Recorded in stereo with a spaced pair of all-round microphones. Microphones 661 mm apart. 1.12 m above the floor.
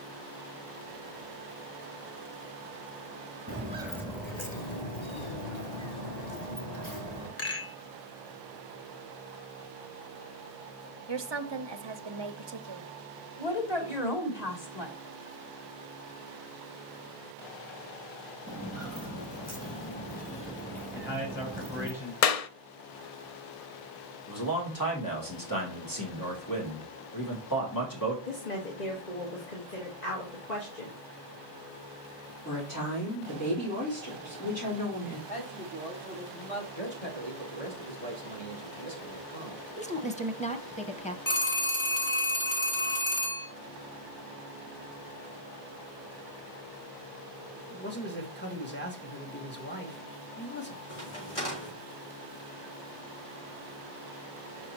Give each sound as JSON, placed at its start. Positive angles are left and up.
{"t": 3.5, "sound": "footsteps", "side_deg": -20, "distance_m": 1.2}
{"t": 7.4, "sound": "a rattle", "side_deg": 70, "distance_m": 1.3}
{"t": 11.1, "sound": "a woman speaking", "side_deg": -40, "distance_m": 0.9}
{"t": 13.4, "sound": "a woman speaking", "side_deg": 75, "distance_m": 2.5}
{"t": 18.5, "sound": "footsteps", "side_deg": 35, "distance_m": 2.0}
{"t": 20.9, "sound": "a man speaking", "side_deg": 80, "distance_m": 5.0}
{"t": 22.2, "sound": "a clap", "side_deg": 60, "distance_m": 0.6}
{"t": 24.3, "sound": "a man speaking", "side_deg": 30, "distance_m": 2.5}
{"t": 28.2, "sound": "a woman speaking", "side_deg": 85, "distance_m": 1.5}
{"t": 32.5, "sound": "a woman speaking", "side_deg": 35, "distance_m": 3.5}
{"t": 35.3, "sound": "a man speaking", "side_deg": 55, "distance_m": 5.0}
{"t": 36.8, "sound": "a man speaking", "side_deg": 65, "distance_m": 2.5}
{"t": 39.8, "sound": "a woman speaking", "side_deg": 10, "distance_m": 0.9}
{"t": 41.3, "sound": "a phone ringing", "side_deg": 25, "distance_m": 2.5}
{"t": 47.7, "sound": "a man speaking", "side_deg": 15, "distance_m": 2.0}
{"t": 50.9, "sound": "a crack", "side_deg": 55, "distance_m": 4.5}